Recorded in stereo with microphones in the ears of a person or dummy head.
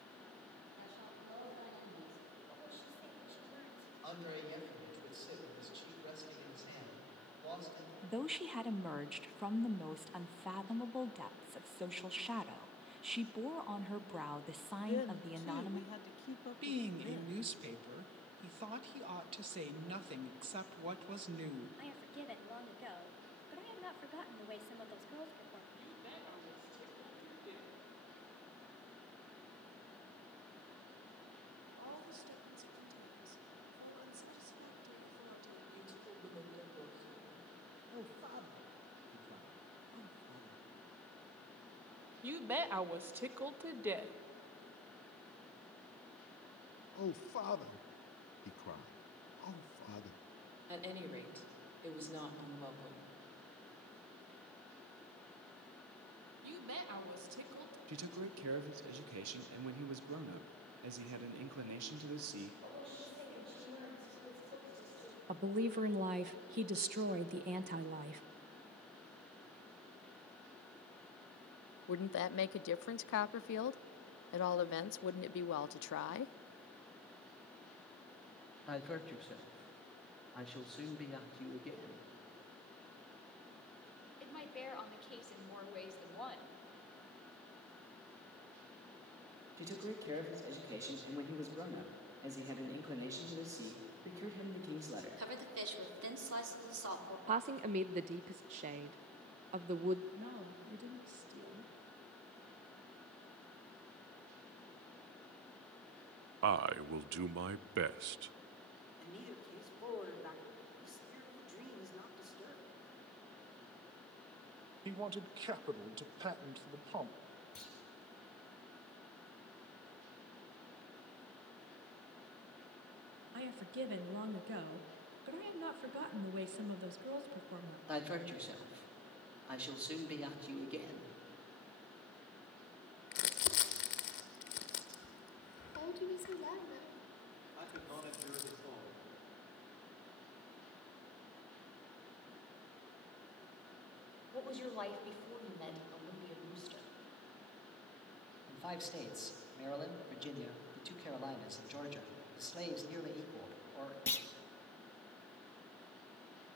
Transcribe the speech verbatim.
Andrei Yefimych would sit with his cheek resting in his hand, lost in... Though she had emerged from the most unfathomable depths of social shadow, she bore on her brow the sign then, of the anonymous... Being a newspaper, he thought he ought to say nothing except what was new. I have forgiven long ago, but I have not forgotten the way some of those girls performed. All the statements it contains are unsatisfactory for not a beautiful woman that works here. Oh, Father, he cried. Oh, Father. You bet I was tickled to death. Oh, Father, he cried. Oh, Father. At any rate, it was not unwelcome. You bet I was tickled. She took great care of his education, and when he was grown up, as he had an inclination to the sea. A believer in life, he destroyed the anti-life. Wouldn't that make a difference, Copperfield? At all events, wouldn't it be well to try? Divert yourself. I shall soon be at you again. It might bear on the case in more ways than one. She took great care of his education, and when he was grown up, as he had an inclination to the sea, procured him the king's letter. Covered the fish with thin slices of salt pork. Passing amid the deepest shade of the wood. No, you didn't steal. I will do my best. In neither case, forward or backward, the spirit of the dream is not disturbed. He wanted capital to patent the pump. I have forgiven long ago, but I have not forgotten the way some of those girls performed. Divert yourself. I shall soon be at you again. How do we see that now? I could not endure this long. What was your life before you met Olympia Brewster? In five states, Maryland, Virginia, the two Carolinas, and Georgia, the slaves nearly equal, or...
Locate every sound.
0.8 s a woman speaking: 60° right (ahead or behind), 10 m
2.5 s a woman speaking: 10° right (ahead or behind), 7 m
4.0 s a man speaking: 25° right (ahead or behind), 7 m
8.0 s a woman speaking: centre (ahead or behind), 0.9 m
14.8 s a woman speaking: 30° left (ahead or behind), 0.7 m
16.6 s a woman speaking: 30° right (ahead or behind), 1.6 m
21.8 s a woman speaking: 5° right (ahead or behind), 1.7 m
25.8 s a woman speaking: 5° right (ahead or behind), 5.5 m
31.7 s a woman speaking: 80° right, 3.5 m
35.7 s a woman speaking: 10° right (ahead or behind), 4.5 m
37.9 s a man speaking: 30° right (ahead or behind), 1.8 m
42.2 s a woman speaking: 10° right (ahead or behind), 1.2 m
47.0 s a man speaking: 60° left (ahead or behind), 0.6 m
50.7 s a woman speaking: 15° right (ahead or behind), 3.5 m
56.4 s a woman speaking: 75° right (ahead or behind), 2.5 m
57.9 s a man speaking: 80° right, 1.2 m
62.6 s a woman speaking: 30° right (ahead or behind), 9 m
65.3 s a woman speaking: 35° right (ahead or behind), 1.0 m
71.9 s a woman speaking: 65° left (ahead or behind), 0.6 m
78.7 s a man speaking: centre (ahead or behind), 1.3 m
84.2 s a woman speaking: 5° left (ahead or behind), 2.5 m
89.6 s a man speaking: 15° right (ahead or behind), 2.5 m
95.2 s a woman speaking: 80° right, 4.5 m
97.3 s a woman speaking: 40° right (ahead or behind), 0.6 m
100.1 s a woman speaking: 40° right (ahead or behind), 2 m
106.4 s a man speaking: 50° right (ahead or behind), 0.5 m
109.0 s a man speaking: centre (ahead or behind), 3.5 m
114.8 s a man speaking: 20° right (ahead or behind), 1.2 m
117.5 s a clunk: 5° left (ahead or behind), 3 m
123.3 s a woman speaking: 55° right (ahead or behind), 1.5 m
127.9 s a man speaking: 10° right (ahead or behind), 3 m
133.1 s crumpling: 30° left (ahead or behind), 1.2 m
137.6 s a man speaking: 15° right (ahead or behind), 5.5 m
144.3 s a woman speaking: centre (ahead or behind), 4.5 m
148.5 s a man speaking: centre (ahead or behind), 3.5 m
154.1 s a clunk: 10° left (ahead or behind), 0.9 m